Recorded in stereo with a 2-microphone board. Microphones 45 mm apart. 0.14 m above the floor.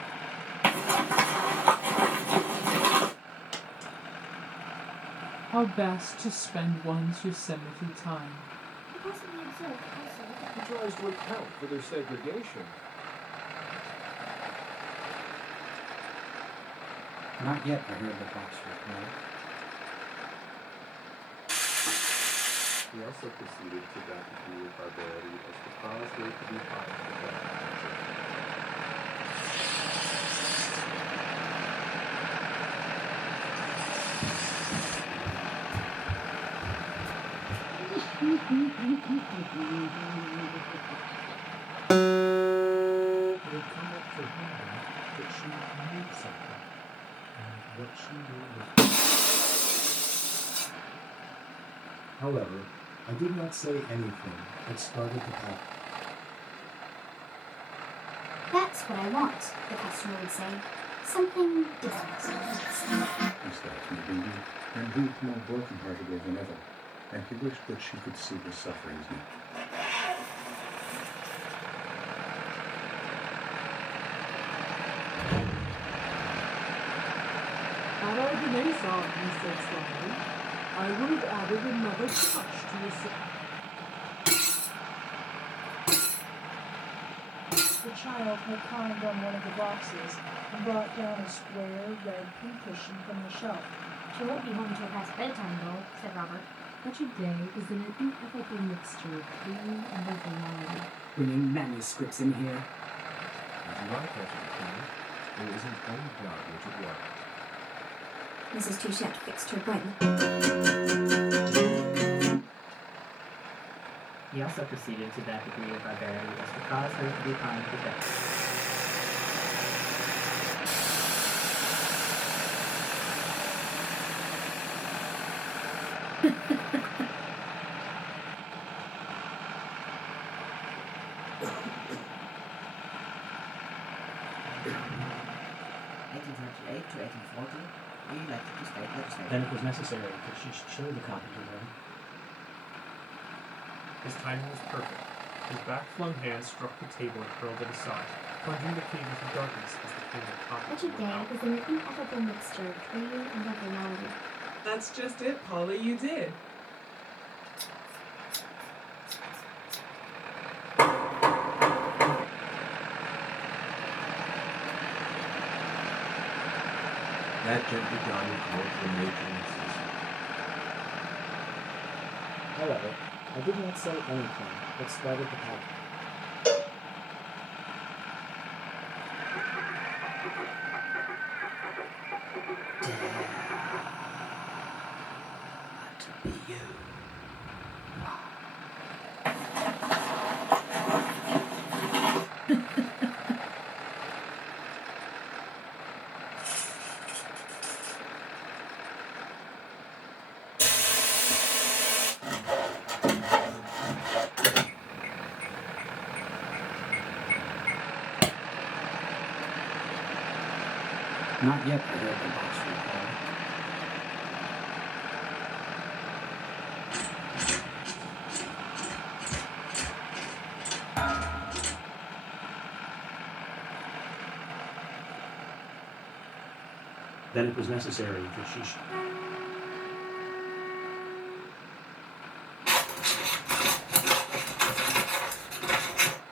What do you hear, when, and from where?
0.6 s a zipper: 50° right (ahead or behind), 0.8 m
3.5 s a dropped coin: 5° right (ahead or behind), 1.4 m
5.5 s a woman speaking: 25° right (ahead or behind), 1.1 m
8.9 s a woman speaking: 5° right (ahead or behind), 1.4 m
10.6 s a man speaking: 15° left (ahead or behind), 1.0 m
17.4 s a man speaking: 20° right (ahead or behind), 1.6 m
21.5 s frying: 20° left (ahead or behind), 1.0 m
22.9 s a man speaking: 15° left (ahead or behind), 1.5 m
29.2 s tearing paper: 30° left (ahead or behind), 1.7 m
34.2 s a cupboard door: 15° left (ahead or behind), 1.7 m
37.7 s laughter: 25° right (ahead or behind), 1.4 m
41.9 s a guitar: 5° right (ahead or behind), 0.5 m
43.4 s a man speaking: 10° right (ahead or behind), 1.9 m
48.8 s breaking glass: 25° left (ahead or behind), 0.8 m
52.2 s a man speaking: 5° left (ahead or behind), 2.0 m
58.5 s a woman speaking: 20° right (ahead or behind), 1.0 m
61.8 s a toilet flushing: 20° left (ahead or behind), 0.7 m
63.4 s a man speaking: 5° left (ahead or behind), 1.7 m
69.3 s a bird: 20° right (ahead or behind), 1.0 m
75.2 s a whoosh: 40° left (ahead or behind), 1.1 m
78.0 s a woman speaking: 20° left (ahead or behind), 1.2 m
82.1 s dishes clattering: 20° right (ahead or behind), 0.8 m
87.8 s a woman speaking: 25° left (ahead or behind), 1.9 m
94.1 s a woman speaking: 15° right (ahead or behind), 1.0 m
96.8 s a woman speaking: 5° right (ahead or behind), 1.8 m
101.2 s a man speaking: 5° left (ahead or behind), 1.4 m
103.6 s a man speaking: 10° left (ahead or behind), 1.6 m
108.5 s a woman speaking: centre (ahead or behind), 1.1 m
110.0 s a guitar: 15° left (ahead or behind), 1.9 m
114.3 s a man speaking: 20° right (ahead or behind), 1.7 m
118.0 s a buzzer: 50° right (ahead or behind), 0.8 m
120.7 s a hiss: 15° right (ahead or behind), 2.0 m
126.2 s a giggle: 35° right (ahead or behind), 0.6 m
131.4 s a cough: centre (ahead or behind), 1.2 m
136.1 s a man speaking: 5° left (ahead or behind), 1.9 m
139.3 s a man speaking: 20° right (ahead or behind), 1.3 m
144.0 s a man speaking: 20° right (ahead or behind), 1.0 m
150.7 s a woman speaking: 15° right (ahead or behind), 1.9 m
154.6 s a woman speaking: 10° right (ahead or behind), 1.5 m
157.6 s scissors: 20° left (ahead or behind), 1.6 m
160.8 s hammering: 55° left (ahead or behind), 0.9 m
167.4 s a man speaking: 20° left (ahead or behind), 2.0 m
172.6 s a man speaking: 15° right (ahead or behind), 1.2 m
176.4 s a cowbell: 30° left (ahead or behind), 1.4 m
179.1 s singing: 5° right (ahead or behind), 1.1 m
182.8 s whispering: 15° left (ahead or behind), 1.9 m
189.2 s a zipper: 40° right (ahead or behind), 0.9 m
192.5 s a giggle: 20° right (ahead or behind), 1.9 m
196.4 s cutlery clinking: 30° left (ahead or behind), 1.7 m
200.6 s a hiss: 55° left (ahead or behind), 1.0 m
202.2 s sawing: 5° right (ahead or behind), 1.1 m
204.4 s an alarm: 30° left (ahead or behind), 1.7 m
208.2 s a clap: 35° right (ahead or behind), 1.0 m
211.4 s a man speaking: 10° left (ahead or behind), 1.3 m
216.9 s a squeak: 15° left (ahead or behind), 1.2 m
221.0 s a thud: 25° left (ahead or behind), 1.2 m
227.3 s a man speaking: 20° right (ahead or behind), 2.0 m
228.9 s a flute: 50° left (ahead or behind), 0.8 m
232.7 s scissors: 15° left (ahead or behind), 1.4 m